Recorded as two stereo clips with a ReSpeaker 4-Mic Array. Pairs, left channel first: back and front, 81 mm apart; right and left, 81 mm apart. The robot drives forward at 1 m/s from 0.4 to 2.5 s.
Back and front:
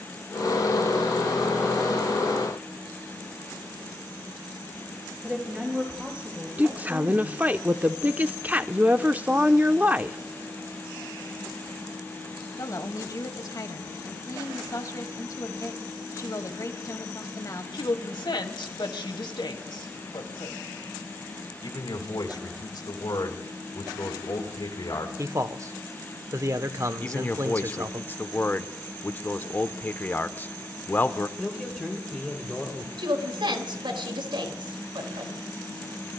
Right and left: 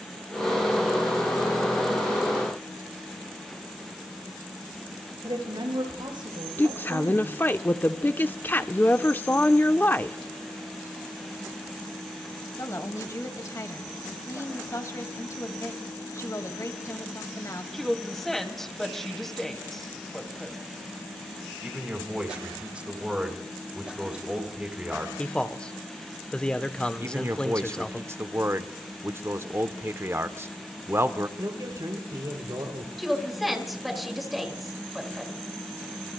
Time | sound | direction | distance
5.2 | a woman speaking | 75° left | 9.5 m
6.6 | a woman speaking | 50° right | 0.8 m
12.6 | a woman speaking | 140° right | 2 m
17.7 | a woman speaking | 175° right | 2.5 m
21.6 | a man speaking | 165° left | 3 m
25.2 | a man speaking | 15° right | 0.9 m
27.0 | a man speaking | 125° left | 0.9 m
31.4 | a man speaking | 100° left | 2.5 m
33.0 | a woman speaking | straight ahead | 4 m